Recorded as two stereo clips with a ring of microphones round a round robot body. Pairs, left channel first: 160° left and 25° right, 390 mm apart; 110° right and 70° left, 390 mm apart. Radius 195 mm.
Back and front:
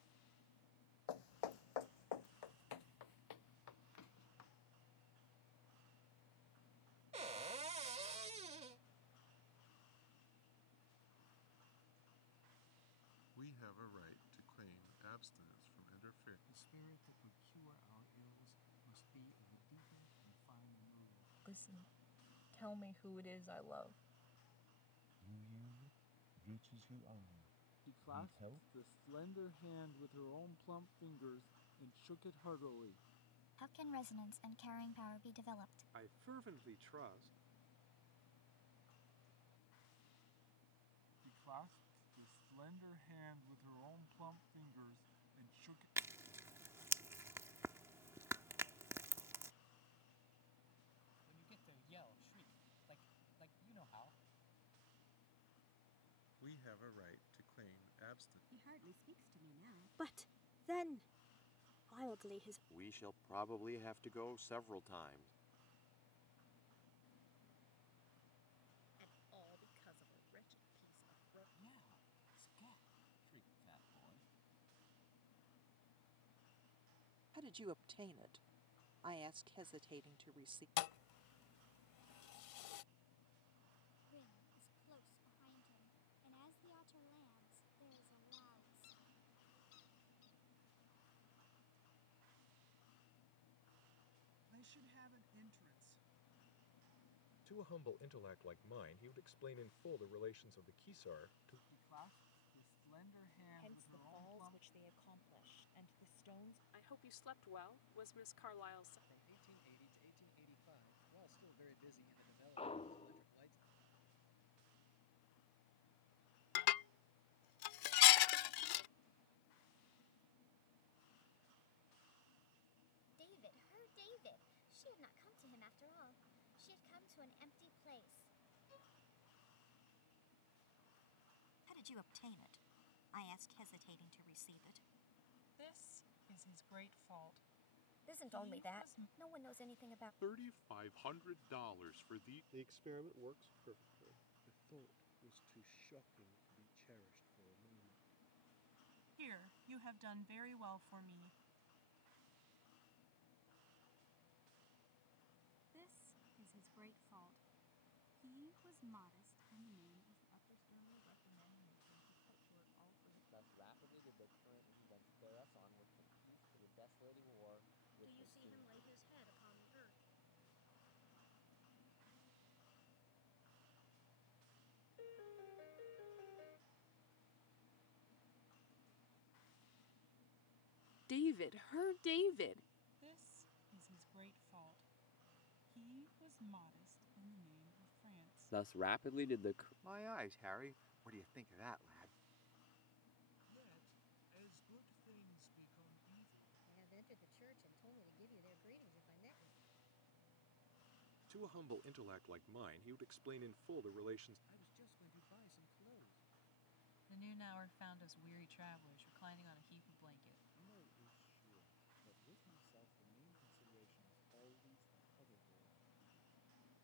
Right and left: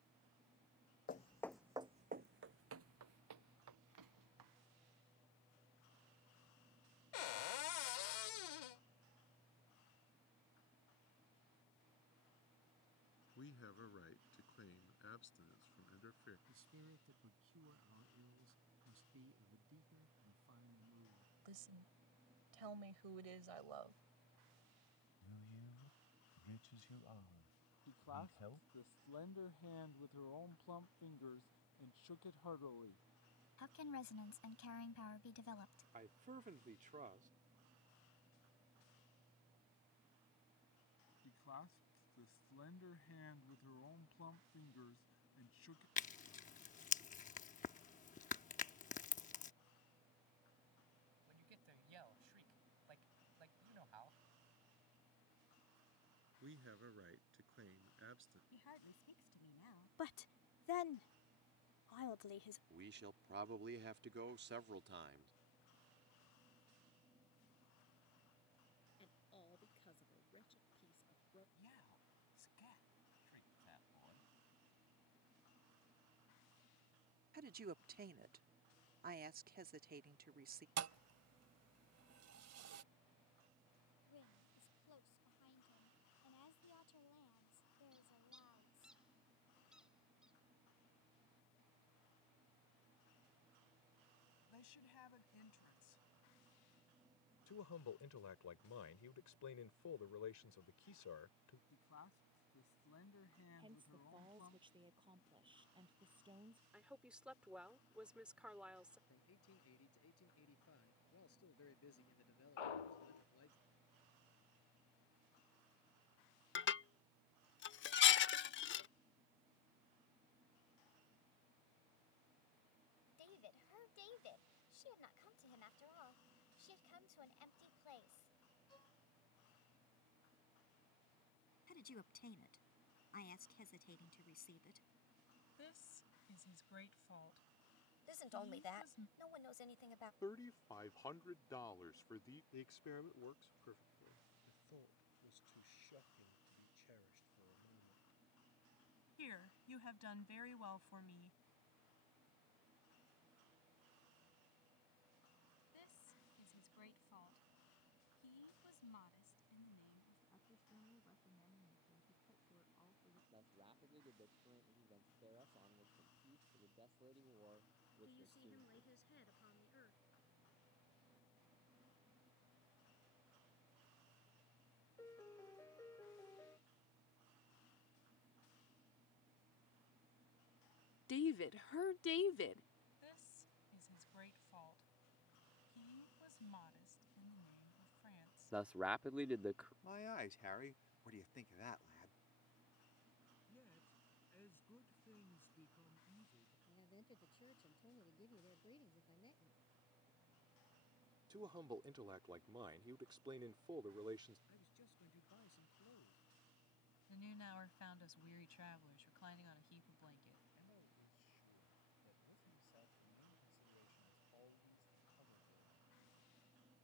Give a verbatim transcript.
We have a right to claim abstinence from interference. The spirit that would cure our ills must be of a deeper and finer mood. Listen, tell me who it is I love. Who you reaches you on. He clasped the slender hand with her own plump fingers and shook it heartily. How can resonance and carrying power be developed? I fervently trust. He clasped the slender hand with her own plump fingers and shook it. When you get to yell, shriek, like, like you know how. We have a right to claim abstinence. He hardly speaks to me now. But then, wildly his... We shall probably have to go several times. And all because of a wretched piece of rope. Yeah. Scat, shrieked that boy. How did you obtain it? I asked, hesitating to receive. Ring is close behind him, and as the otter lands, there is a loud sound. They should have an entrance. To a humble intellect like mine, he would explain in full the relations of the Kisar to... He clasped the slender hand Hence with her own falls plump... which they accomplish, and the stones... I hope you slept well, was Miss Carlyle's... From eighteen eighty to eighteen eighty-five, while still very busy in the development of electric lights... David, her David! She had not come to him after all. She had come to an empty place. How did you obtain it? I asked, hesitating to receive it. This is his great fault. It isn't only that. No one knows anything about... thirty-five hundred dollars for the... The experiment works perfectly. The thought was too shocking to be cherished for a moment. Here, you have done very well for me. This is his great fault. He was modest and the name is purposefully recommending him to put forth all things. Thus rapidly did the current events bear us on with compete to the desolating war. Do you see him lay his head upon the earth? David, her David! This is his great fault. He was modest in the name of France. Thus rapidly did the... My eyes, Harry. What do you think of that, lad? Yet, as good things become evil... I have entered the church and told me to give you their greetings if I met you. To a humble intellect like mine, he would explain in full the relations... I was just going to buy some clothes. The noon hour found us weary travelers reclining on a heap of blanket. Emma was sure that with himself the main consideration was always the other way.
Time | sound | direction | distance
1.1 | footsteps | straight behind | ?
7.1 | a cupboard door | 95° right | ?
13.3 | a man speaking | 175° right | ?
16.5 | a man speaking | 125° left | ?
21.4 | a woman speaking | 70° left | ?
25.2 | a man speaking | 95° right | ?
27.9 | a man speaking | 150° right | ?
33.6 | a woman speaking | 160° right | ?
35.9 | a man speaking | 10° left | ?
41.2 | a man speaking | 55° right | ?
46.0 | tearing paper | 95° right | ?
51.3 | a man speaking | 85° left | ?
56.4 | a man speaking | 125° left | ?
58.5 | a woman speaking | 85° right | ?
60.0 | a woman speaking | 110° right | ?
62.7 | a man speaking | 80° left | ?
69.0 | a woman speaking | 170° left | ?
71.5 | a man speaking | 125° right | ?
77.3 | a woman speaking | 40° left | ?
80.8 | a thud | 120° left | ?
84.1 | a woman speaking | 155° right | ?
87.9 | a bird | 155° left | ?
94.5 | a woman speaking | 85° right | ?
97.5 | a man speaking | 155° right | ?
101.7 | a man speaking | 165° right | ?
103.6 | a woman speaking | 145° left | ?
106.7 | a woman speaking | 155° left | ?
109.1 | a man speaking | 170° right | ?
112.6 | a clunk | 125° right | ?
116.5 | dishes clattering | 170° right | ?
123.2 | a woman speaking | 140° right | ?
128.7 | a violin | 170° left | ?
131.7 | a woman speaking | straight behind | ?
135.6 | a woman speaking | 170° right | ?
138.1 | a woman speaking | 115° right | ?
140.2 | a man speaking | 170° left | ?
142.5 | a man speaking | 85° right | ?
144.5 | a man speaking | 115° right | ?
149.2 | a woman speaking | 65° right | ?
155.7 | a woman speaking | 105° right | ?
160.3 | a woman speaking | 165° left | ?
163.3 | a man speaking | 145° left | ?
168.0 | a woman speaking | 175° right | ?
175.0 | a piano | 165° left | ?
181.1 | a woman speaking | 155° right | ?
183.0 | a woman speaking | 95° right | ?
188.5 | a man speaking | 150° left | ?
189.8 | a man speaking | 100° right | ?
193.5 | a man speaking | 165° left | ?
196.7 | a woman speaking | 170° left | ?
201.3 | a man speaking | 5° right | ?
204.5 | a man speaking | 160° right | ?
207.1 | a woman speaking | 160° right | ?
210.6 | a man speaking | 125° right | ?